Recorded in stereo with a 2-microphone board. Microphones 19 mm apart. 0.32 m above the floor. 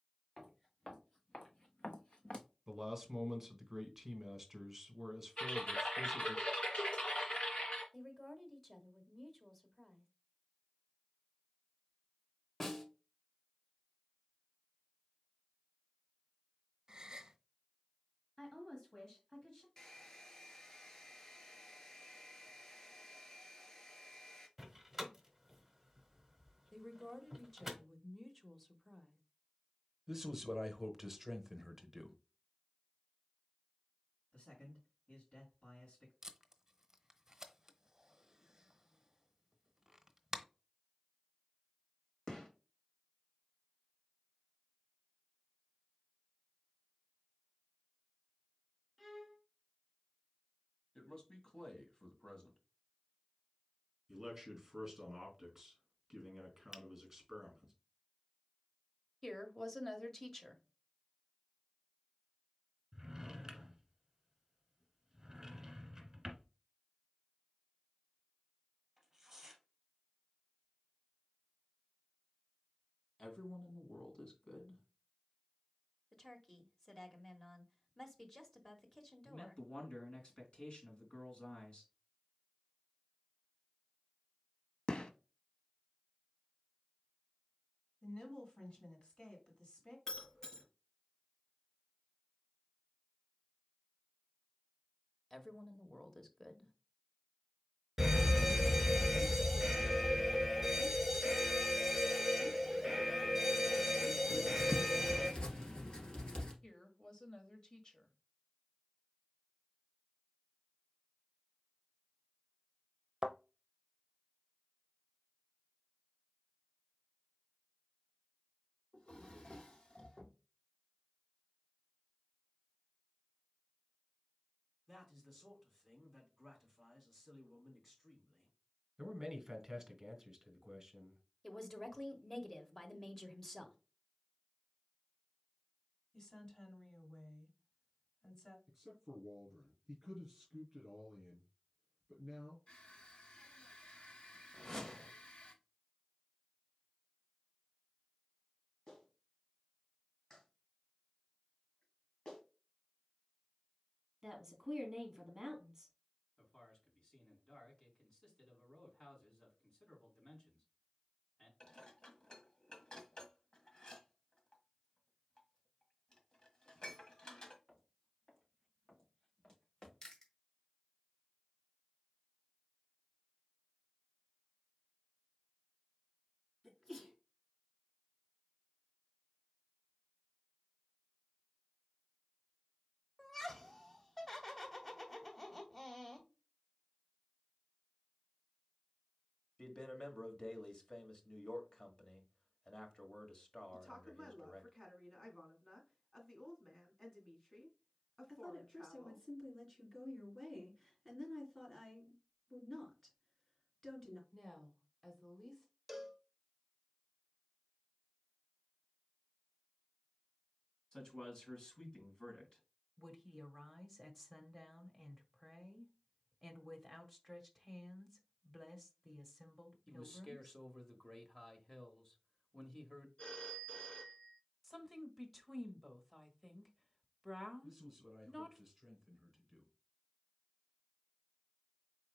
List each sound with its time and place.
0.4 s footsteps: 25° left (ahead or behind), 2 m; by 2.5 s 70° left (ahead or behind), 1.0 m
2.7 s a man speaking: 20° right (ahead or behind), 1.2 m
5.4 s typing on a keyboard: 65° left (ahead or behind), 2 m
7.9 s a woman speaking: 5° left (ahead or behind), 1.1 m
12.6 s a snare drum: 15° left (ahead or behind), 1.2 m
16.9 s a gasp: 40° right (ahead or behind), 0.6 m
18.4 s a woman speaking: 35° left (ahead or behind), 1.6 m
19.8 s a hair dryer: 35° left (ahead or behind), 1.1 m
24.6 s a door slam: 10° right (ahead or behind), 1.3 m
26.7 s a woman speaking: 10° left (ahead or behind), 0.9 m
30.1 s a man speaking: 20° right (ahead or behind), 0.9 m
34.3 s a man speaking: 55° left (ahead or behind), 3 m
36.2 s tape being pulled: 30° right (ahead or behind), 0.7 m
42.3 s a gunshot: 40° left (ahead or behind), 1.9 m
49.0 s a violin: 5° left (ahead or behind), 0.6 m
51.0 s a man speaking: 45° left (ahead or behind), 1.9 m
54.1 s a man speaking: 15° right (ahead or behind), 3 m
56.7 s a finger snap: 25° right (ahead or behind), 0.7 m
59.2 s a woman speaking: 15° left (ahead or behind), 1.1 m
62.9 s a drawer: 20° right (ahead or behind), 1.5 m
69.0 s tearing paper: 10° right (ahead or behind), 3 m
73.2 s a woman speaking: 50° left (ahead or behind), 2.5 m
76.1 s a woman speaking: 20° left (ahead or behind), 1.2 m
79.2 s a man speaking: 65° left (ahead or behind), 2.5 m
84.9 s a gunshot: 60° left (ahead or behind), 0.7 m
88.0 s a woman speaking: 65° left (ahead or behind), 3 m
90.1 s breaking glass: 35° left (ahead or behind), 4 m
95.3 s a woman speaking: 20° left (ahead or behind), 0.9 m
98.0 s a fire alarm: 15° right (ahead or behind), 2 m
104.3 s writing: 50° left (ahead or behind), 2 m
106.6 s a woman speaking: 40° left (ahead or behind), 1.5 m
113.2 s a thud: 45° right (ahead or behind), 0.5 m
118.9 s a drawer: 85° left, 3 m
124.9 s a man speaking: 15° left (ahead or behind), 3.5 m
129.0 s a man speaking: 20° right (ahead or behind), 1.6 m
131.4 s a woman speaking: 15° left (ahead or behind), 1.2 m
136.1 s a woman speaking: 35° left (ahead or behind), 1.7 m
138.7 s a man speaking: 20° right (ahead or behind), 2.5 m
142.7 s crushing: 70° left (ahead or behind), 1.4 m
144.5 s a whoosh: 30° left (ahead or behind), 1.2 m
148.9 s a clap: 40° left (ahead or behind), 2.5 m
154.2 s a woman speaking: 20° right (ahead or behind), 3.5 m
156.4 s a man speaking: 45° left (ahead or behind), 3.5 m
161.6 s dishes clattering: 50° left (ahead or behind), 1.4 m
167.7 s footsteps: 25° left (ahead or behind), 4.5 m; by 170.0 s 40° left (ahead or behind), 2.5 m
170.0 s chewing: 35° left (ahead or behind), 1.6 m
176.6 s a sneeze: 25° left (ahead or behind), 4 m
183.2 s laughter: 15° left (ahead or behind), 1.6 m
189.6 s a man speaking: 40° left (ahead or behind), 1.4 m
193.7 s a woman speaking: 25° left (ahead or behind), 2.5 m
198.3 s a woman speaking: 15° left (ahead or behind), 3.5 m
204.3 s a woman speaking: 5° left (ahead or behind), 1.5 m
205.9 s a cowbell: 15° right (ahead or behind), 0.7 m
210.9 s a man speaking: 40° left (ahead or behind), 3 m
213.0 s a woman speaking: 5° left (ahead or behind), 1.4 m
219.9 s a man speaking: 25° left (ahead or behind), 1.1 m
223.2 s a phone ringing: 70° left (ahead or behind), 2.5 m
224.6 s a woman speaking: 10° right (ahead or behind), 1.0 m
227.6 s a man speaking: 5° right (ahead or behind), 3 m